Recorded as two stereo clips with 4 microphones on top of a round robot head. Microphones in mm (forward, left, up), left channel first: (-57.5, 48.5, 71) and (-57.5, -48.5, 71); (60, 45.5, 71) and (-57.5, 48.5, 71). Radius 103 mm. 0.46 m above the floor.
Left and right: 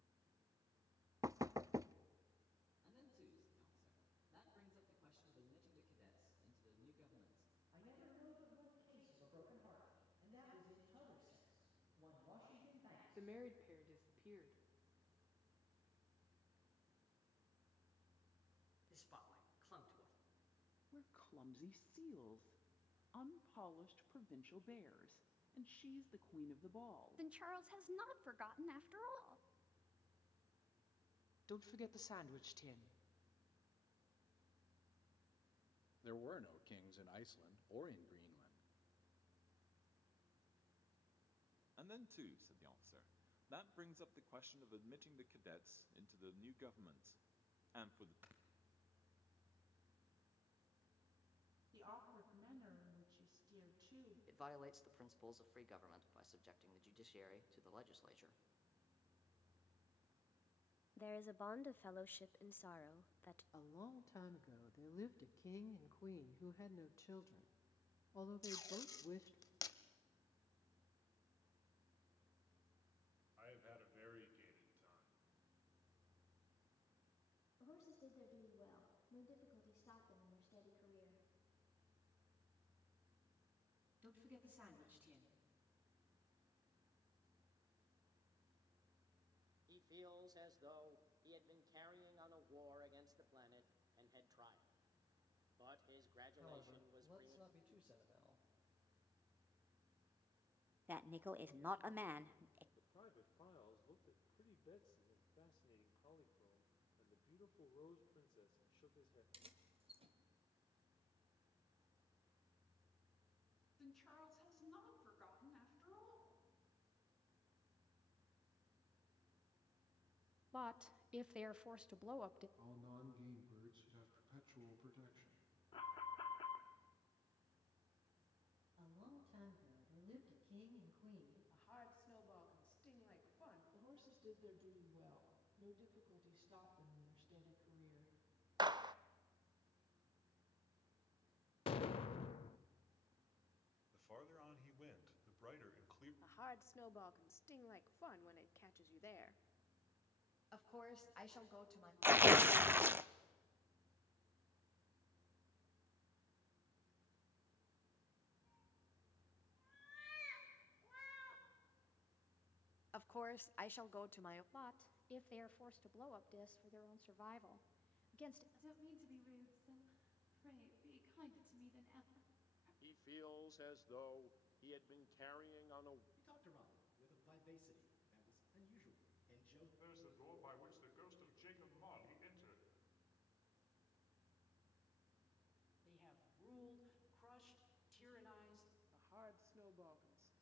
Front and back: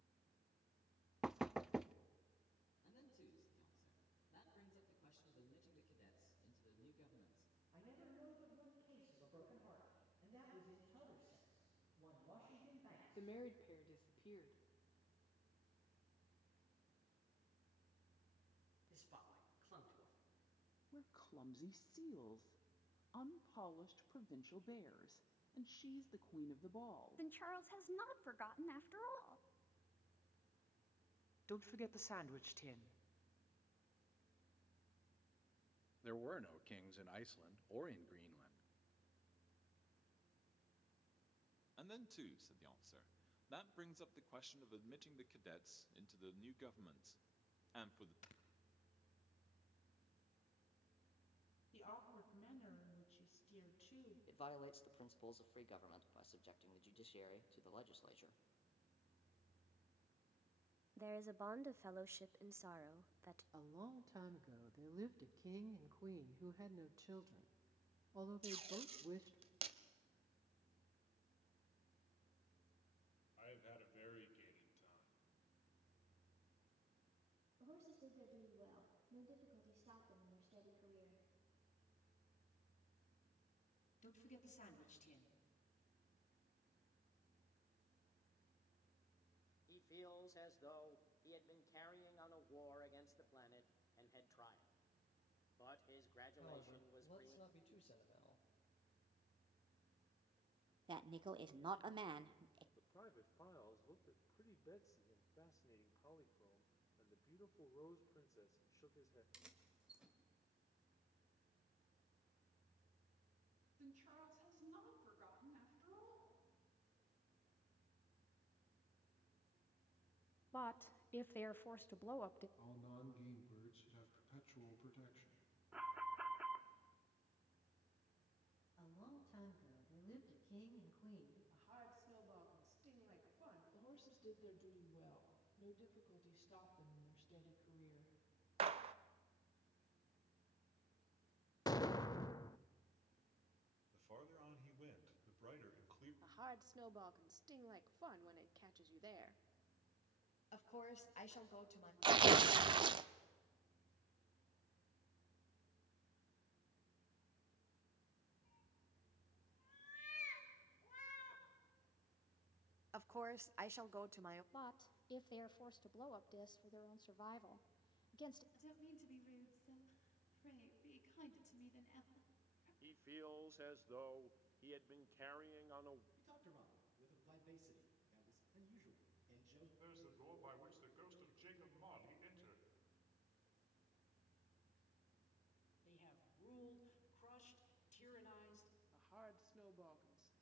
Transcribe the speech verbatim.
The married pair disappeared. The spotlight clung to us. We're clumsy seals, unpolished provincial bears, and she's the queen of the ball. Then Charles has not forgotten after all. Don't forget the sandwich tin. There were no kings in Iceland or in Greenland. And then too, said the officer, that brings up the question of admitting the cadets into the new government. And for the... The awkward manner in which you steer too. It violates the principles of free government by subjecting the judiciary to the legislature. There is a bond of fellowship in sorrow that... A long time ago there lived a king and queen who had no children, although they both wished... I have had a variegated time. The horses did their duty well. No difficulty stopped them in their steady career. Don't forget the sandwich tin. He feels as though he had been carrying on a war against the planet and had triumphed. But his graduation However, was... Let's not be too sentimental. That Nico is not a man. The private files looked at pretty Betsy in fascinating polychrome, and the beautiful Rose Princess shook his head. Then Charles has not forgotten after all. But if they are forced to blow up... All non-game birds should have perpetual protection. A long time ago, there lived a king and queen. A hard snowball can sting like fun. The horses did their duty well. No difficulty stopped them in their steady career. The farther on he went, the brighter and clearer... A hard snowball can sting like fun when it catches you there. Of course, I shall go to my... Of course, I shall go to my... But if they are forced to blow up discs for their own survival, against... I don't mean to be rude, so pray be kinder to me than ever. He feels as though he had been carrying on a... He talked to Ronald with a vivacity that was unusual, and Joe... There's the door by which the ghost of Jacob Marley entered. They have ruled, crushed, tyrannized. A hard snowball can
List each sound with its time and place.
1.2 s knocking: 100° right, 0.5 m
2.8 s a man speaking: 15° right, 6 m
7.7 s a man speaking: 130° right, 8.5 m
13.2 s a woman speaking: 20° right, 1.6 m
18.9 s a man speaking: straight behind, 7 m
20.9 s a woman speaking: 20° left, 0.9 m
27.2 s a woman speaking: 40° right, 0.9 m
31.5 s a woman speaking: 60° left, 1.1 m
36.0 s a man speaking: 75° left, 0.9 m
41.8 s a man speaking: 90° right, 0.9 m
48.2 s snoring: 20° right, 1.2 m
51.7 s a woman speaking: 35° right, 4.5 m
54.3 s a man speaking: 5° right, 1.3 m
61.0 s a woman speaking: 135° left, 0.8 m
63.5 s a woman speaking: 130° left, 1.2 m
68.4 s tape being pulled: 145° left, 1.3 m
73.4 s a man speaking: 20° right, 3 m
77.6 s a woman speaking: 150° left, 6 m
84.0 s a woman speaking: 15° right, 4.5 m
89.7 s a man speaking: 55° right, 1.5 m
96.4 s a man speaking: 15° right, 1.9 m
100.9 s a woman speaking: 155° right, 1.1 m
102.8 s a man speaking: 55° left, 1.5 m
109.3 s keys jangling: 100° right, 1.7 m
113.8 s a woman speaking: 175° left, 7.5 m
120.5 s a woman speaking: 30° right, 1.1 m
122.6 s a man speaking: 45° right, 4.5 m
125.7 s an alarm: 100° left, 2.5 m
128.8 s a woman speaking: 70° right, 3.5 m
131.5 s a woman speaking: 165° left, 4.5 m
133.7 s a woman speaking: 50° right, 7.5 m
138.6 s a gunshot: 140° right, 0.5 m
141.7 s an explosion: 55° left, 0.7 m
143.9 s a man speaking: straight behind, 3 m
146.2 s a woman speaking: 140° left, 1.3 m
150.5 s a woman speaking: 5° left, 2.5 m
152.0 s tearing paper: 155° right, 0.7 m
158.4 s a cat meowing: 5° right, 3 m
162.9 s a woman speaking: 135° left, 0.8 m
164.5 s a woman speaking: 20° left, 1.2 m
168.5 s a woman speaking: 15° right, 4 m
172.8 s a man speaking: 120° left, 0.9 m
176.2 s a man speaking: 165° left, 7.5 m
179.8 s a man speaking: 140° left, 5 m
185.8 s a man speaking: straight ahead, 3.5 m
188.9 s a woman speaking: 105° right, 1.5 m